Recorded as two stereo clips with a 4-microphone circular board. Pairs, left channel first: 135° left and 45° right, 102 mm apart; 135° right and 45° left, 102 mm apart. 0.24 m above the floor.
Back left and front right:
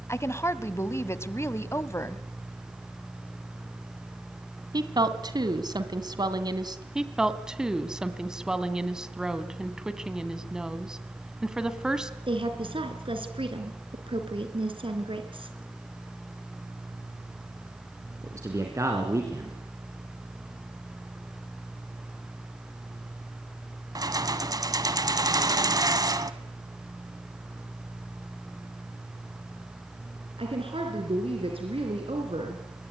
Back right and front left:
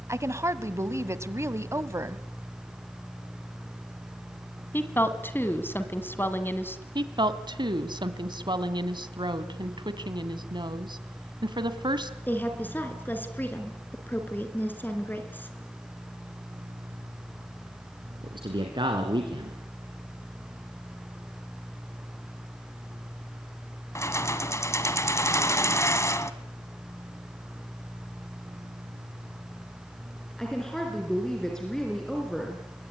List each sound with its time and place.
0.1 s a woman speaking: 90° left, 1.2 m
4.7 s a woman speaking: 75° right, 2 m
7.0 s a woman speaking: 35° left, 2.0 m
12.3 s a woman speaking: 65° right, 3.5 m
18.2 s a man speaking: 10° left, 2.5 m
23.9 s keys jangling: 85° right, 1.2 m
30.4 s a woman speaking: 50° right, 4 m